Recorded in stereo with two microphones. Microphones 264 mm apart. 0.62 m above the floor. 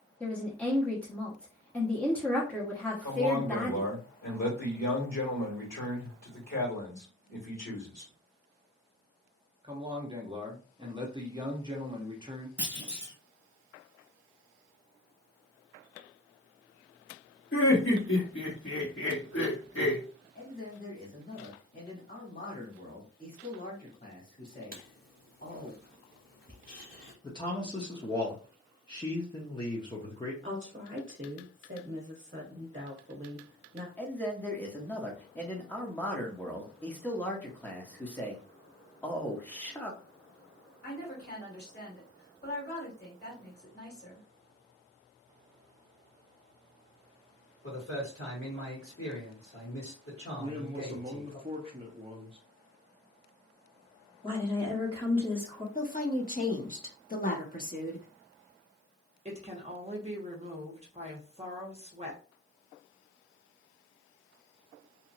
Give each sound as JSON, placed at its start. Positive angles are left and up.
{"t": 0.2, "sound": "a woman speaking", "side_deg": 5, "distance_m": 0.7}
{"t": 3.0, "sound": "a man speaking", "side_deg": 70, "distance_m": 1.8}
{"t": 9.6, "sound": "a man speaking", "side_deg": -15, "distance_m": 0.7}
{"t": 12.6, "sound": "a clunk", "side_deg": 20, "distance_m": 1.5}
{"t": 17.5, "sound": "laughter", "side_deg": 50, "distance_m": 1.5}
{"t": 20.4, "sound": "a man speaking", "side_deg": 30, "distance_m": 1.3}
{"t": 24.7, "sound": "writing", "side_deg": 45, "distance_m": 1.1}
{"t": 27.2, "sound": "a man speaking", "side_deg": 15, "distance_m": 0.7}
{"t": 30.4, "sound": "a woman speaking", "side_deg": -25, "distance_m": 0.8}
{"t": 34.0, "sound": "a man speaking", "side_deg": 5, "distance_m": 0.8}
{"t": 40.8, "sound": "a woman speaking", "side_deg": 40, "distance_m": 2.0}
{"t": 47.6, "sound": "a man speaking", "side_deg": 50, "distance_m": 1.7}
{"t": 50.4, "sound": "a man speaking", "side_deg": -20, "distance_m": 0.7}
{"t": 54.2, "sound": "a woman speaking", "side_deg": 20, "distance_m": 1.1}
{"t": 55.8, "sound": "a woman speaking", "side_deg": 30, "distance_m": 0.8}
{"t": 59.2, "sound": "a woman speaking", "side_deg": -20, "distance_m": 0.9}